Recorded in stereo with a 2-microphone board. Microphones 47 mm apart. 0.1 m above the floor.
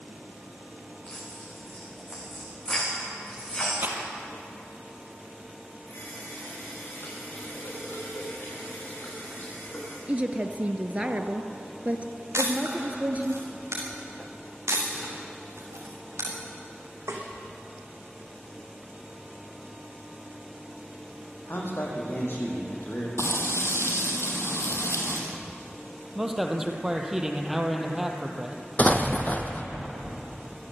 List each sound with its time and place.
1.1 s tearing paper: 25° left (ahead or behind), 10 m
3.8 s a rattle: 40° right (ahead or behind), 3 m
5.9 s a running tap: 55° left (ahead or behind), 8.5 m
10.1 s a woman speaking: 30° right (ahead or behind), 1.5 m
12.3 s a camera shutter: 80° right, 6.5 m
17.1 s a snare drum: 75° right (ahead or behind), 4 m
21.5 s a man speaking: 50° left (ahead or behind), 5.5 m
23.2 s frying: 70° left (ahead or behind), 3 m
26.1 s a man speaking: 15° right (ahead or behind), 2.5 m
28.8 s an explosion: 35° left (ahead or behind), 1.6 m